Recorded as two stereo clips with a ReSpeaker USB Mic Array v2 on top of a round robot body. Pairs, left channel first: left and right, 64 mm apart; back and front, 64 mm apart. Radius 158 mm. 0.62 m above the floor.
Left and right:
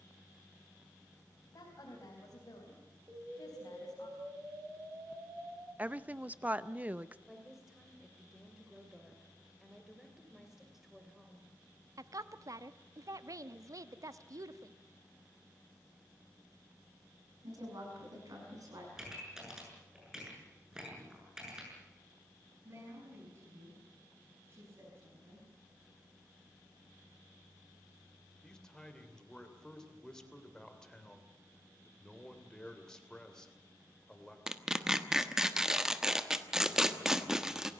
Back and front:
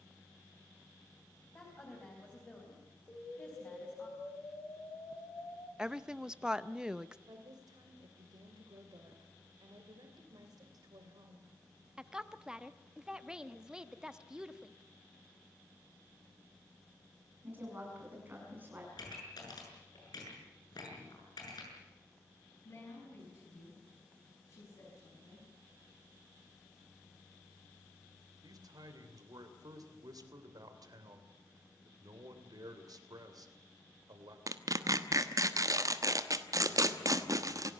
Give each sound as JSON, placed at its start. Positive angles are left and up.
{"t": 1.5, "sound": "a woman speaking", "azimuth_deg": 115, "distance_m": 4.5}
{"t": 3.1, "sound": "an explosion", "azimuth_deg": -145, "distance_m": 4.0}
{"t": 5.8, "sound": "a woman speaking", "azimuth_deg": -65, "distance_m": 1.0}
{"t": 7.3, "sound": "a woman speaking", "azimuth_deg": -5, "distance_m": 3.0}
{"t": 12.0, "sound": "a woman speaking", "azimuth_deg": -80, "distance_m": 1.1}
{"t": 17.4, "sound": "a woman speaking", "azimuth_deg": -60, "distance_m": 8.0}
{"t": 18.9, "sound": "a pop", "azimuth_deg": -170, "distance_m": 7.5}
{"t": 22.6, "sound": "a woman speaking", "azimuth_deg": -145, "distance_m": 9.5}
{"t": 28.4, "sound": "a man speaking", "azimuth_deg": 10, "distance_m": 3.0}
{"t": 34.5, "sound": "tearing paper", "azimuth_deg": -10, "distance_m": 1.5}